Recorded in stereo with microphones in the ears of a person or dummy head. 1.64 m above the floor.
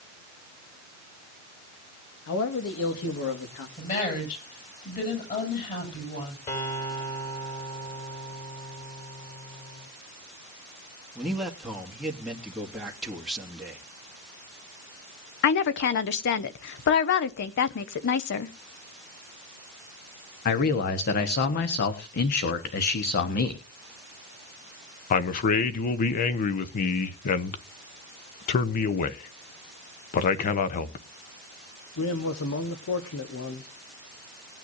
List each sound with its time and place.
2.3 s a man speaking: 70° left (ahead or behind), 1.8 m
3.8 s a woman speaking: 40° left (ahead or behind), 7.5 m
6.5 s a guitar: 40° left (ahead or behind), 6.5 m
11.2 s a man speaking: centre (ahead or behind), 1.9 m
15.4 s a woman speaking: 55° left (ahead or behind), 0.8 m
20.4 s a man speaking: 50° left (ahead or behind), 1.1 m
25.1 s a man speaking: 40° left (ahead or behind), 0.8 m
32.0 s a man speaking: 80° left, 1.3 m